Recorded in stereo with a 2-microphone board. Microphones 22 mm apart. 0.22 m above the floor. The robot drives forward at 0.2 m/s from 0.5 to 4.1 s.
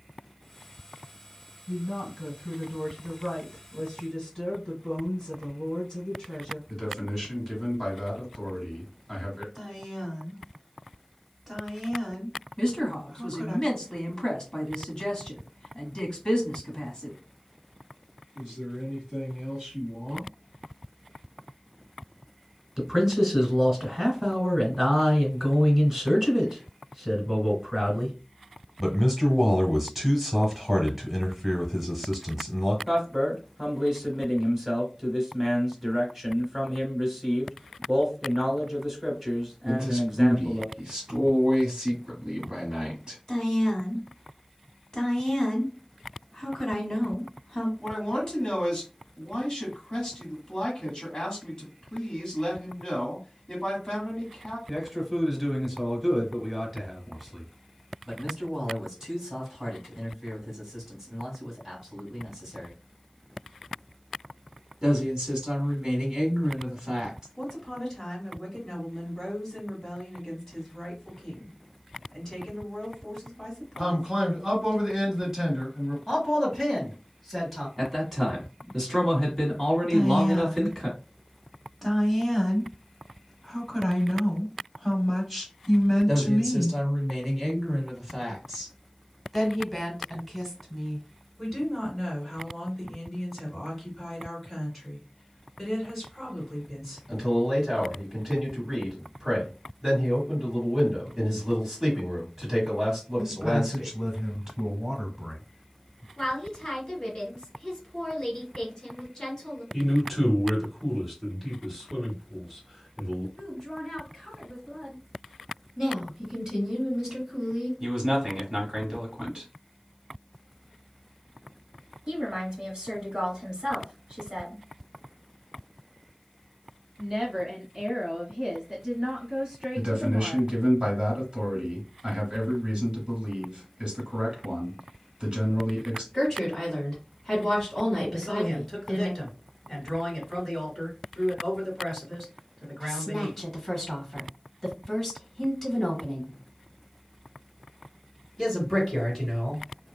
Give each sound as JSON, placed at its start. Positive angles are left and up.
{"t": 1.7, "sound": "a woman speaking", "side_deg": 35, "distance_m": 1.8}
{"t": 6.7, "sound": "a man speaking", "side_deg": 5, "distance_m": 1.6}
{"t": 9.6, "sound": "a woman speaking", "side_deg": -20, "distance_m": 1.7}
{"t": 12.6, "sound": "a woman speaking", "side_deg": 35, "distance_m": 1.4}
{"t": 18.4, "sound": "a man speaking", "side_deg": -5, "distance_m": 1.2}
{"t": 22.8, "sound": "a man speaking", "side_deg": -20, "distance_m": 1.3}
{"t": 28.8, "sound": "a man speaking", "side_deg": -15, "distance_m": 1.1}
{"t": 32.9, "sound": "a man speaking", "side_deg": -15, "distance_m": 1.0}
{"t": 39.6, "sound": "a man speaking", "side_deg": -40, "distance_m": 1.5}
{"t": 43.3, "sound": "a woman speaking", "side_deg": 20, "distance_m": 1.4}
{"t": 47.8, "sound": "a man speaking", "side_deg": 30, "distance_m": 1.5}
{"t": 54.7, "sound": "a man speaking", "side_deg": -10, "distance_m": 0.9}
{"t": 58.0, "sound": "a man speaking", "side_deg": -25, "distance_m": 1.8}
{"t": 64.8, "sound": "a woman speaking", "side_deg": -30, "distance_m": 1.3}
{"t": 67.4, "sound": "a woman speaking", "side_deg": 25, "distance_m": 1.5}
{"t": 73.8, "sound": "a man speaking", "side_deg": -20, "distance_m": 1.8}
{"t": 76.1, "sound": "a man speaking", "side_deg": 5, "distance_m": 1.4}
{"t": 77.8, "sound": "a man speaking", "side_deg": 0, "distance_m": 1.5}
{"t": 79.9, "sound": "a woman speaking", "side_deg": 0, "distance_m": 1.0}
{"t": 86.1, "sound": "a woman speaking", "side_deg": -10, "distance_m": 1.2}
{"t": 89.3, "sound": "a woman speaking", "side_deg": 0, "distance_m": 1.1}
{"t": 91.4, "sound": "a woman speaking", "side_deg": 0, "distance_m": 2.0}
{"t": 97.1, "sound": "a man speaking", "side_deg": -5, "distance_m": 1.6}
{"t": 103.2, "sound": "a man speaking", "side_deg": -25, "distance_m": 1.1}
{"t": 106.2, "sound": "a woman speaking", "side_deg": 35, "distance_m": 1.9}
{"t": 109.7, "sound": "a man speaking", "side_deg": -5, "distance_m": 1.5}
{"t": 113.3, "sound": "a woman speaking", "side_deg": 15, "distance_m": 1.7}
{"t": 115.8, "sound": "a woman speaking", "side_deg": -25, "distance_m": 1.7}
{"t": 117.8, "sound": "a man speaking", "side_deg": -35, "distance_m": 1.3}
{"t": 122.1, "sound": "a woman speaking", "side_deg": -40, "distance_m": 1.4}
{"t": 127.0, "sound": "a woman speaking", "side_deg": -40, "distance_m": 1.7}
{"t": 129.8, "sound": "a man speaking", "side_deg": -40, "distance_m": 1.2}
{"t": 136.1, "sound": "a woman speaking", "side_deg": 15, "distance_m": 1.5}
{"t": 138.1, "sound": "a man speaking", "side_deg": 10, "distance_m": 1.7}
{"t": 142.8, "sound": "a woman speaking", "side_deg": 10, "distance_m": 1.3}
{"t": 148.4, "sound": "a man speaking", "side_deg": 0, "distance_m": 2.0}